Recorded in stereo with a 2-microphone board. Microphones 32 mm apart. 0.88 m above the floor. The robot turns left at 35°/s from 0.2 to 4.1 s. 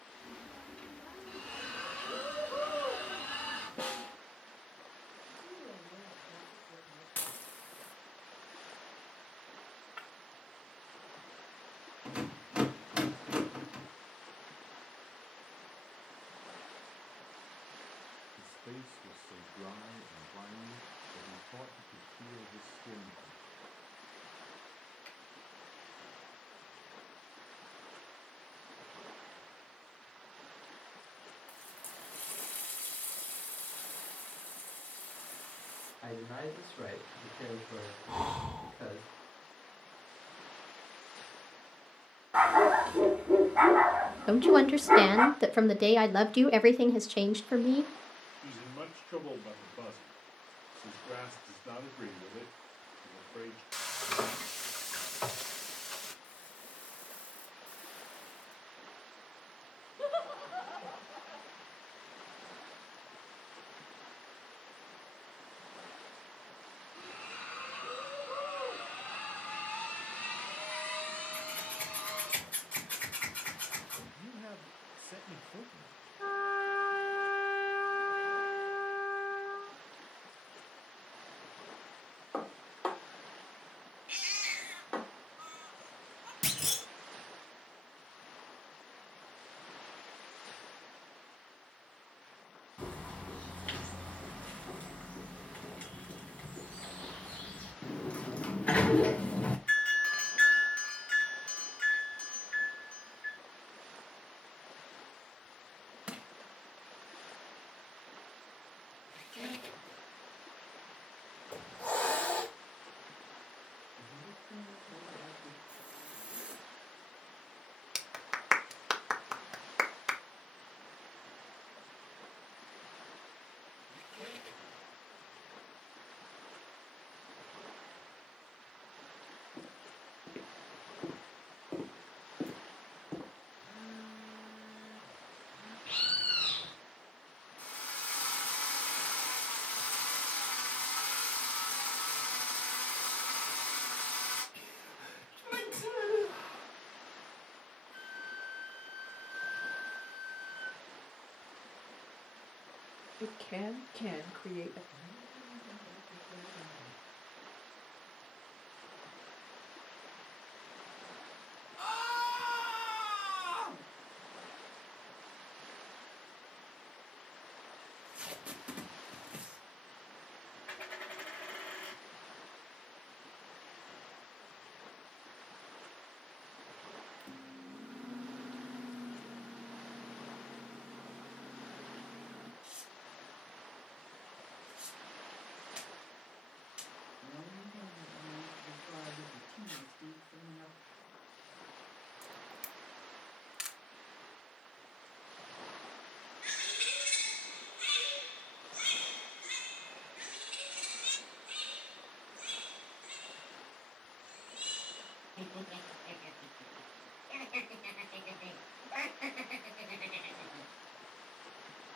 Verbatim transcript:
His face was so dry and briny that he thought he could feel his skin. I deny this right to the territory because don't you understand that from the day I loved you, everything has changed for me? He's in much trouble about the buzzing. Since Grass does not agree with it, I'm afraid... You have set me foot. It can, can create a...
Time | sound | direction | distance
1.3 | a splash | 160° left | 2.5 m
3.8 | a snare drum | 55° left (ahead or behind) | 1.2 m
5.3 | a woman speaking | 80° left | 3 m
7.2 | dishes clattering | 70° left (ahead or behind) | 0.7 m
10.0 | breaking glass | 25° right (ahead or behind) | 1.4 m
12.1 | a rattle | 35° right (ahead or behind) | 1.1 m
18.4 | a man speaking | 55° right (ahead or behind) | 0.6 m
25.1 | a finger snap | 65° left (ahead or behind) | 3 m
31.5 | a running tap | 75° left (ahead or behind) | 1.0 m
36.0 | a man speaking | 65° left (ahead or behind) | 3.5 m
38.1 | breathing | 25° right (ahead or behind) | 1.0 m
42.3 | a dog barking | 50° right (ahead or behind) | 1.1 m
44.3 | a woman speaking | 10° right (ahead or behind) | 0.6 m
48.4 | a man speaking | 45° left (ahead or behind) | 1.3 m
53.7 | frying | 15° left (ahead or behind) | 0.6 m
56.2 | crushing | 85° left | 3.5 m
60.0 | laughter | 20° left (ahead or behind) | 0.7 m
66.9 | a splash | 60° left (ahead or behind) | 4 m
71.3 | scissors | 65° left (ahead or behind) | 3.5 m
74.2 | a man speaking | 65° right (ahead or behind) | 0.6 m
76.2 | a trumpet | 55° left (ahead or behind) | 2.5 m
82.3 | dishes clattering | 35° left (ahead or behind) | 1.3 m
84.1 | a baby crying | 55° right (ahead or behind) | 1.0 m
86.4 | a clunk | centre (ahead or behind) | 0.8 m
92.8 | a bird | 65° left (ahead or behind) | 2.5 m
97.8 | a sliding door | 45° left (ahead or behind) | 0.5 m
99.7 | a doorbell | 40° left (ahead or behind) | 1.2 m
106.1 | crushing | 40° right (ahead or behind) | 0.8 m
109.1 | a squeak | 20° left (ahead or behind) | 0.9 m
111.5 | a hiss | 70° left (ahead or behind) | 4.5 m
114.0 | a woman speaking | 10° left (ahead or behind) | 2.0 m
115.7 | a zipper | 40° right (ahead or behind) | 1.3 m
118.0 | a clap | 15° right (ahead or behind) | 0.7 m
123.9 | a squeak | 20° right (ahead or behind) | 0.6 m
129.6 | footsteps | 50° left (ahead or behind) | 1.6 m
133.6 | a phone buzzing | 35° left (ahead or behind) | 1.0 m
135.9 | a bird | 55° left (ahead or behind) | 0.7 m
137.6 | a drill | 65° left (ahead or behind) | 3.5 m
144.5 | a sneeze | 55° left (ahead or behind) | 2.5 m
147.9 | a flute | 50° left (ahead or behind) | 1.2 m
153.2 | a woman speaking | 20° left (ahead or behind) | 0.9 m
154.9 | a woman speaking | 75° left (ahead or behind) | 4.5 m
161.8 | a scream | 45° left (ahead or behind) | 2 m
167.8 | tape being pulled | 35° right (ahead or behind) | 0.7 m
170.7 | a dropped coin | 75° left (ahead or behind) | 4.5 m
177.2 | a microwave | 65° right (ahead or behind) | 0.6 m
182.6 | tearing paper | 30° right (ahead or behind) | 1.7 m
187.2 | a woman speaking | 50° left (ahead or behind) | 1.5 m
189.7 | tearing paper | 65° left (ahead or behind) | 1.7 m
192.2 | a camera shutter | 20° right (ahead or behind) | 0.8 m
196.4 | a bird | 55° left (ahead or behind) | 3.5 m
200.2 | a bird | 40° right (ahead or behind) | 1.0 m
205.4 | laughter | 40° left (ahead or behind) | 3 m